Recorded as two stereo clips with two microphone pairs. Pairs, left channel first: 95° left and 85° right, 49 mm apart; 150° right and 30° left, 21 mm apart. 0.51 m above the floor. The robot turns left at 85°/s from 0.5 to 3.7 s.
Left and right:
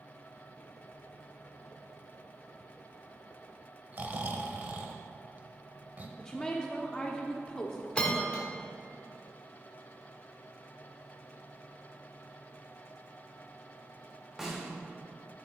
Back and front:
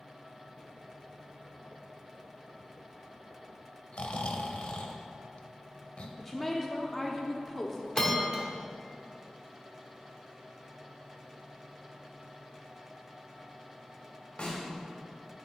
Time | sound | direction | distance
3.9 | snoring | 140° right | 0.8 m
6.2 | a woman speaking | 135° left | 0.8 m
8.0 | a bell | 150° left | 1.2 m
14.4 | a snare drum | 165° right | 2.5 m